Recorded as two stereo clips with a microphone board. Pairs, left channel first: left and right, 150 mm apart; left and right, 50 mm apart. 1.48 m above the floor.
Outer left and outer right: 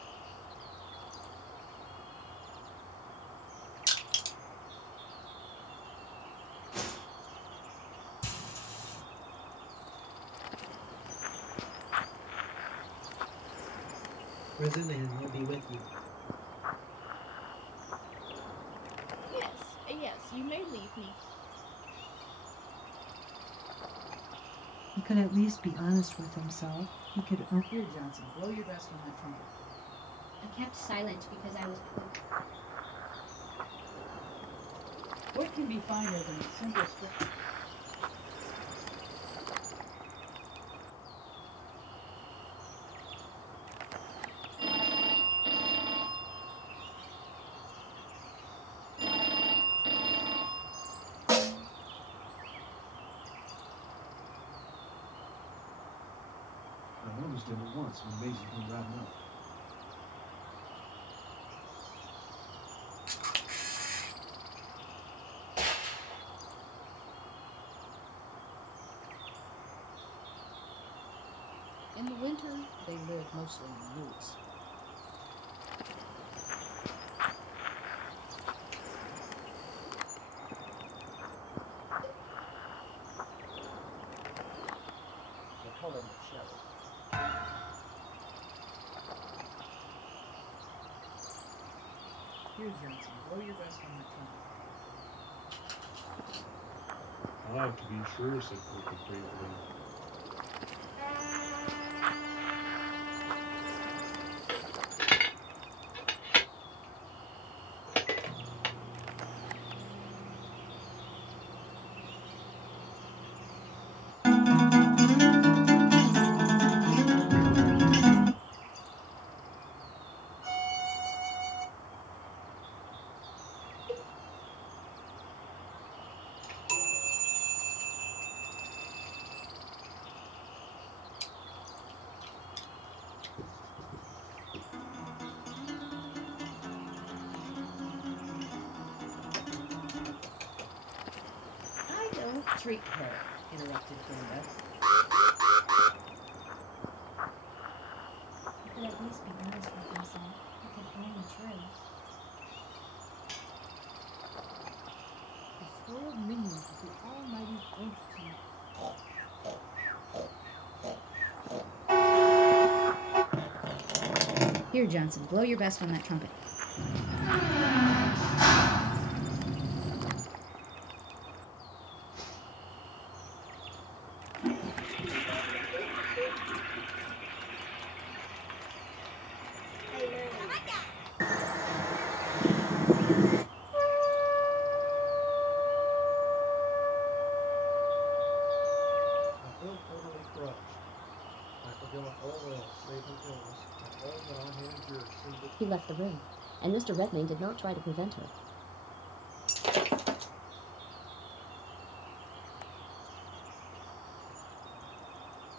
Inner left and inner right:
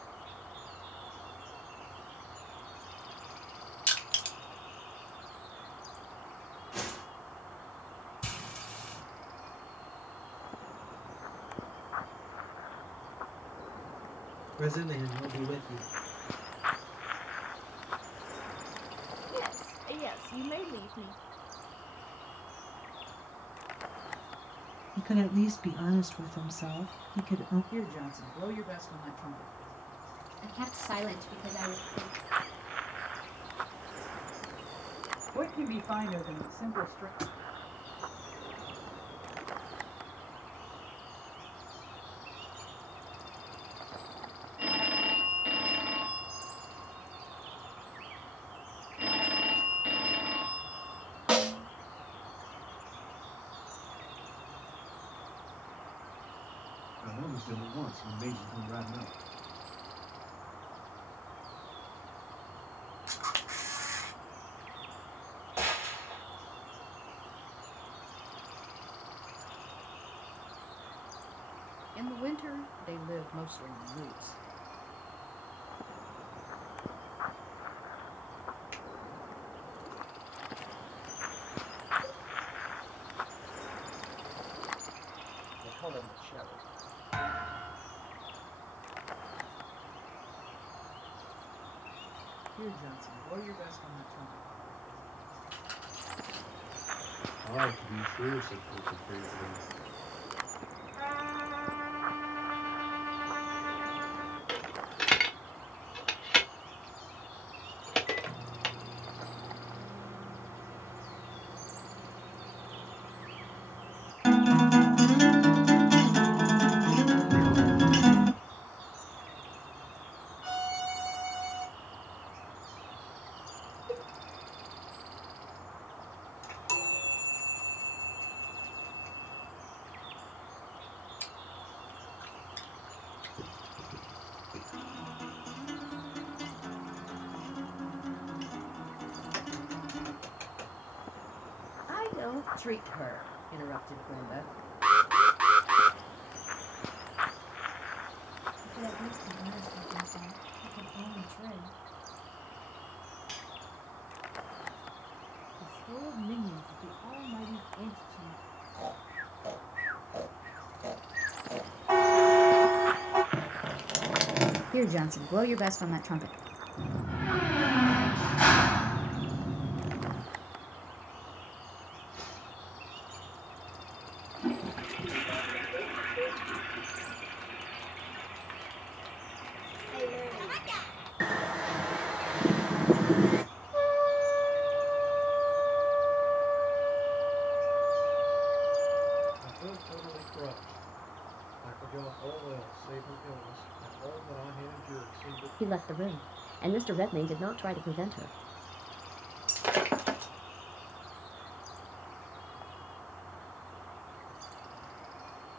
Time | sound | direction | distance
3.9 | crushing | 25° left (ahead or behind) | 1.2 m
6.7 | a whoosh | centre (ahead or behind) | 1.0 m
8.2 | frying | 15° left (ahead or behind) | 1.3 m
14.6 | a man speaking | 80° right | 1.8 m
19.2 | a woman speaking | 55° left (ahead or behind) | 0.6 m
25.0 | a woman speaking | 5° left (ahead or behind) | 1.1 m
27.7 | a woman speaking | 20° left (ahead or behind) | 1.0 m
30.4 | a woman speaking | 65° right (ahead or behind) | 1.4 m
32.1 | a finger snap | 80° right | 2.5 m
35.3 | a woman speaking | 50° right (ahead or behind) | 1.1 m
37.2 | a thud | 20° right (ahead or behind) | 1.1 m
44.6 | a phone ringing | 30° right (ahead or behind) | 0.5 m
51.3 | a snare drum | 20° right (ahead or behind) | 0.8 m
57.0 | a man speaking | 30° right (ahead or behind) | 2 m
63.1 | a camera shutter | 75° right (ahead or behind) | 0.8 m
65.6 | a gunshot | 60° right (ahead or behind) | 1.8 m
72.0 | a woman speaking | 35° right (ahead or behind) | 0.6 m
78.7 | a finger snap | 45° right (ahead or behind) | 1.6 m
82.0 | a cowbell | 30° right (ahead or behind) | 1.6 m
85.6 | a man speaking | 20° right (ahead or behind) | 0.9 m
87.1 | a thud | 10° right (ahead or behind) | 1.1 m
92.6 | a woman speaking | 75° right (ahead or behind) | 1.4 m
95.5 | a squeak | 30° right (ahead or behind) | 1.2 m
97.4 | a man speaking | 55° left (ahead or behind) | 1.2 m
101.0 | a trumpet | 70° right (ahead or behind) | 1.4 m
104.5 | a dropped coin | 10° left (ahead or behind) | 0.9 m
108.1 | a microwave | 60° right (ahead or behind) | 0.7 m
114.2 | a guitar | 5° right (ahead or behind) | 1.3 m
117.3 | an explosion | 80° right | 1.2 m
120.4 | a violin | 20° right (ahead or behind) | 1.7 m
123.9 | a cowbell | 40° right (ahead or behind) | 1.4 m
126.4 | a chime | 65° left (ahead or behind) | 1.1 m
131.2 | chewing | 45° left (ahead or behind) | 0.9 m
133.4 | writing | 20° right (ahead or behind) | 1.8 m
134.7 | a guitar | centre (ahead or behind) | 0.7 m
139.2 | a crack | 50° right (ahead or behind) | 2.5 m
141.9 | a woman speaking | 60° left (ahead or behind) | 0.9 m
144.8 | an alarm | 25° right (ahead or behind) | 0.5 m
148.6 | a woman speaking | 40° right (ahead or behind) | 1.9 m
153.3 | cutlery clinking | centre (ahead or behind) | 0.9 m
155.6 | a woman speaking | 10° right (ahead or behind) | 0.6 m
158.7 | snoring | 50° right (ahead or behind) | 0.8 m
161.9 | a buzzer | 65° right (ahead or behind) | 1.5 m
163.3 | dripping | 15° right (ahead or behind) | 0.7 m
164.7 | a woman speaking | 70° right (ahead or behind) | 0.5 m
166.8 | a door slam | 25° left (ahead or behind) | 1.5 m
172.1 | a whoosh | 25° left (ahead or behind) | 1.2 m
174.4 | a toilet flushing | centre (ahead or behind) | 1.0 m
181.2 | a bird | 20° right (ahead or behind) | 0.7 m
183.7 | a trumpet | 15° left (ahead or behind) | 1.2 m
189.4 | a man speaking | 15° left (ahead or behind) | 0.8 m
195.6 | a woman speaking | 30° right (ahead or behind) | 0.5 m
199.5 | breaking glass | 40° right (ahead or behind) | 0.8 m